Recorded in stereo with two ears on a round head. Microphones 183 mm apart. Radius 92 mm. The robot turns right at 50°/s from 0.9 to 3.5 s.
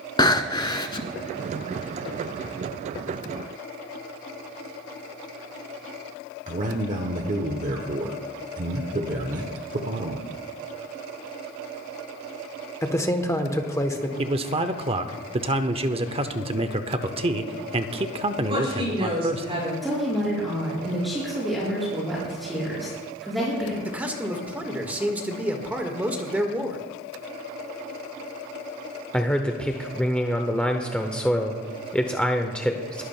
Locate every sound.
0.2 s breathing: 20° left (ahead or behind), 0.7 m; by 1.1 s 30° left (ahead or behind), 0.7 m
6.5 s a man speaking: 40° right (ahead or behind), 1.1 m
12.8 s a man speaking: 15° left (ahead or behind), 1.1 m
14.2 s a man speaking: 30° right (ahead or behind), 0.8 m
18.5 s a woman speaking: 30° right (ahead or behind), 7.5 m
19.8 s a woman speaking: centre (ahead or behind), 5.5 m
23.9 s a man speaking: 10° right (ahead or behind), 1.5 m
29.1 s a man speaking: 5° left (ahead or behind), 0.9 m